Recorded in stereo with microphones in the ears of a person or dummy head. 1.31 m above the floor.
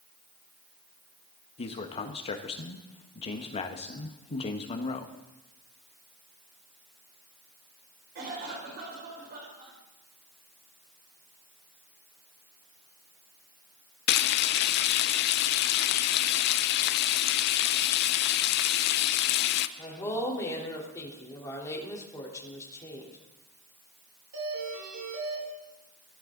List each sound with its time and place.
1.6 s a man speaking: 30° left (ahead or behind), 1.3 m
8.2 s a cough: 55° right (ahead or behind), 5.5 m
14.1 s frying: 55° left (ahead or behind), 0.7 m
19.8 s a woman speaking: 20° left (ahead or behind), 3.5 m
24.3 s a doorbell: 75° right (ahead or behind), 6 m